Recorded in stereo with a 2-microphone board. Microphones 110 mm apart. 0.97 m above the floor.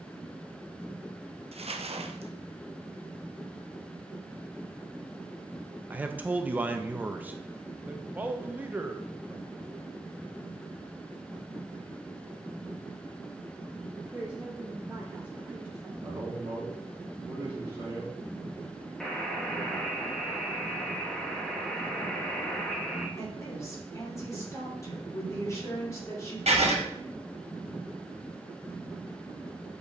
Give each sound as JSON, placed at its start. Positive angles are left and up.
{"t": 1.5, "sound": "crumpling", "side_deg": -70, "distance_m": 0.7}
{"t": 5.9, "sound": "a man speaking", "side_deg": -15, "distance_m": 0.7}
{"t": 7.9, "sound": "a man speaking", "side_deg": -15, "distance_m": 0.7}
{"t": 14.1, "sound": "a woman speaking", "side_deg": -10, "distance_m": 1.0}
{"t": 16.0, "sound": "a man speaking", "side_deg": -20, "distance_m": 2.5}
{"t": 19.0, "sound": "a buzzer", "side_deg": 5, "distance_m": 1.3}
{"t": 23.2, "sound": "a woman speaking", "side_deg": 25, "distance_m": 2.5}
{"t": 26.5, "sound": "writing", "side_deg": -75, "distance_m": 1.5}